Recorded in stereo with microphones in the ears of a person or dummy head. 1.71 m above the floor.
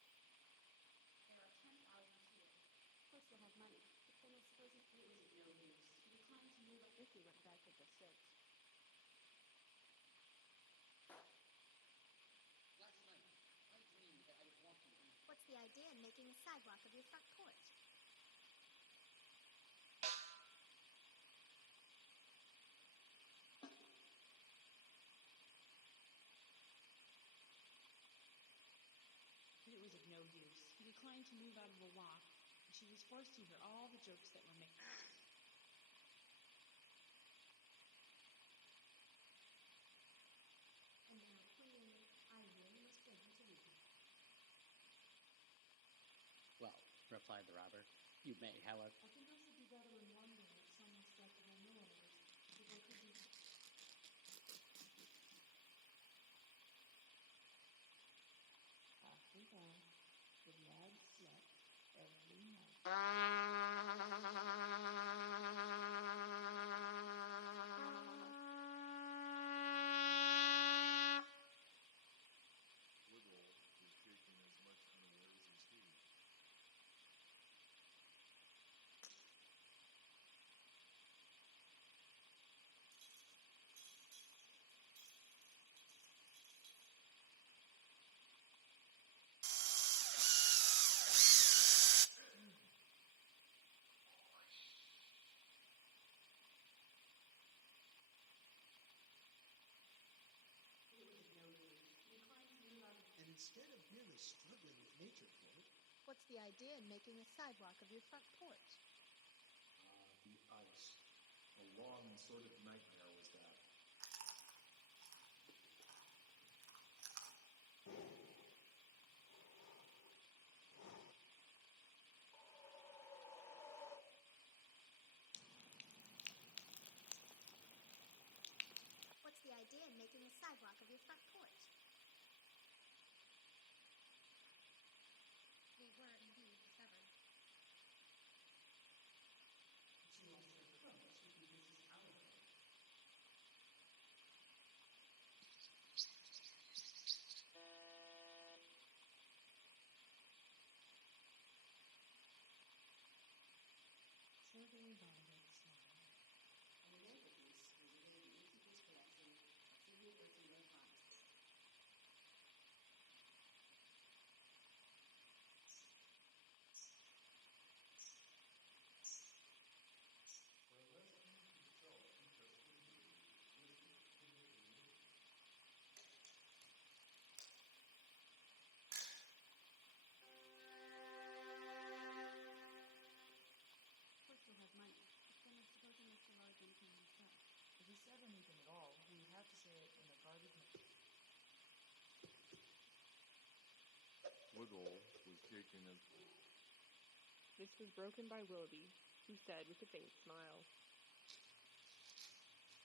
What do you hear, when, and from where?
1.3 s a woman speaking: 65° right (ahead or behind), 3.5 m
3.1 s a woman speaking: 25° right (ahead or behind), 1.8 m
4.9 s a woman speaking: 70° right (ahead or behind), 5 m
7.0 s a woman speaking: 10° left (ahead or behind), 1.0 m
11.1 s a gunshot: 10° left (ahead or behind), 1.1 m
12.8 s a man speaking: 30° right (ahead or behind), 4.5 m
15.3 s a woman speaking: 60° left (ahead or behind), 0.8 m
20.0 s a snare drum: 35° right (ahead or behind), 0.9 m
23.6 s a snare drum: 20° left (ahead or behind), 3.5 m
29.7 s a woman speaking: 45° left (ahead or behind), 1.8 m
34.8 s a cough: 10° left (ahead or behind), 2.5 m
41.1 s a woman speaking: 65° right (ahead or behind), 2 m
46.6 s a man speaking: 55° right (ahead or behind), 0.6 m
49.0 s a woman speaking: 20° left (ahead or behind), 4 m
52.3 s tearing paper: 70° right (ahead or behind), 1.5 m
59.0 s a woman speaking: 35° right (ahead or behind), 1.4 m
62.9 s a trumpet: 55° left (ahead or behind), 0.6 m
67.8 s a trumpet: 40° left (ahead or behind), 1.0 m
73.1 s a man speaking: 70° right (ahead or behind), 1.3 m
79.0 s breaking glass: 10° left (ahead or behind), 5.5 m
82.9 s a clink: 80° right, 6 m
89.4 s a drill: 60° right (ahead or behind), 0.6 m
92.2 s throat clearing: 55° right (ahead or behind), 4.5 m
94.1 s a whoosh: 30° right (ahead or behind), 1.6 m
100.9 s a woman speaking: 10° right (ahead or behind), 7 m
103.2 s a man speaking: 65° right (ahead or behind), 1.8 m
106.1 s a woman speaking: 25° left (ahead or behind), 0.6 m
109.8 s a man speaking: 60° right (ahead or behind), 2 m
114.0 s chewing: 55° right (ahead or behind), 1.0 m
117.9 s breathing: 60° left (ahead or behind), 0.9 m
122.3 s a whoosh: 20° left (ahead or behind), 0.7 m
125.3 s dripping: 5° left (ahead or behind), 0.6 m
129.2 s a woman speaking: 65° left (ahead or behind), 1.3 m
135.8 s a woman speaking: 55° left (ahead or behind), 2.5 m
140.0 s a woman speaking: 80° right, 9.5 m
145.4 s a bird: 55° right (ahead or behind), 1.3 m
147.5 s a buzzer: 5° left (ahead or behind), 1.9 m
154.4 s a woman speaking: 35° right (ahead or behind), 2 m
156.8 s a woman speaking: 80° right, 3.5 m
161.1 s a cowbell: 10° right (ahead or behind), 2.5 m
165.7 s hammering: 10° right (ahead or behind), 7.5 m
170.7 s a man speaking: 25° right (ahead or behind), 8 m
176.0 s a camera shutter: 55° right (ahead or behind), 5.5 m
180.2 s a violin: 5° right (ahead or behind), 3 m
184.3 s a woman speaking: 60° left (ahead or behind), 1.2 m
187.8 s a woman speaking: 20° right (ahead or behind), 1.9 m
190.7 s a whoosh: 70° right (ahead or behind), 1.3 m
194.5 s a man speaking: 15° left (ahead or behind), 0.6 m
196.1 s breathing: 70° right (ahead or behind), 10 m
197.6 s a woman speaking: 5° right (ahead or behind), 0.5 m
201.3 s crumpling: 60° right (ahead or behind), 7 m